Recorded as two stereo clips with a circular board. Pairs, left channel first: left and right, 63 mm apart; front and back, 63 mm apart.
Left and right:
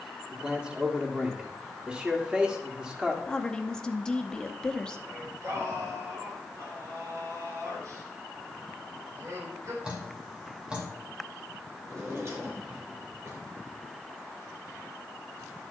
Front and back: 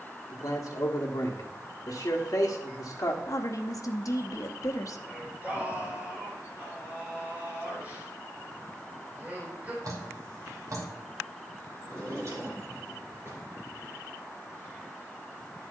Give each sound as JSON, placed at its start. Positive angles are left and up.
{"t": 0.3, "sound": "a man speaking", "azimuth_deg": -15, "distance_m": 1.6}
{"t": 3.2, "sound": "a woman speaking", "azimuth_deg": 15, "distance_m": 0.9}
{"t": 5.1, "sound": "singing", "azimuth_deg": -115, "distance_m": 3.0}
{"t": 9.8, "sound": "dripping", "azimuth_deg": -165, "distance_m": 3.0}
{"t": 11.8, "sound": "a drawer", "azimuth_deg": -135, "distance_m": 4.0}